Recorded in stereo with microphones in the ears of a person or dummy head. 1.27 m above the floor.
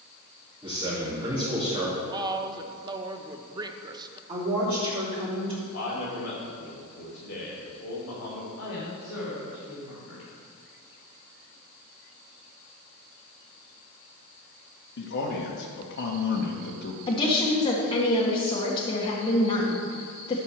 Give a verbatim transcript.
The seven principal stars. All the flowers were brinkers. I watched her come into. I never met the woman, but today, old Muhammad. I have observed you murmured. The audience, upon learning that the editions of any other sort there have been none. The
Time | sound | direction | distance
0.6 | a man speaking | 20° right (ahead or behind) | 2.5 m
2.0 | a woman speaking | 20° right (ahead or behind) | 1.0 m
4.3 | a woman speaking | 25° right (ahead or behind) | 3 m
5.7 | a man speaking | 60° left (ahead or behind) | 4.5 m
8.6 | a woman speaking | 65° left (ahead or behind) | 3 m
15.0 | a man speaking | 60° left (ahead or behind) | 1.4 m
17.1 | a woman speaking | 25° left (ahead or behind) | 1.6 m